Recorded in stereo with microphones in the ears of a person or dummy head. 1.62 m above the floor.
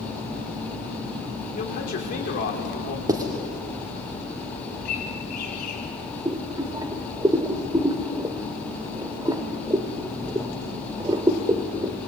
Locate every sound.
1.6 s a man speaking: 45° left (ahead or behind), 4.5 m; by 3.0 s 55° left (ahead or behind), 4 m
3.1 s writing: 20° right (ahead or behind), 2.5 m
4.8 s a bird: 60° left (ahead or behind), 6.5 m
6.2 s boiling: 15° right (ahead or behind), 1.7 m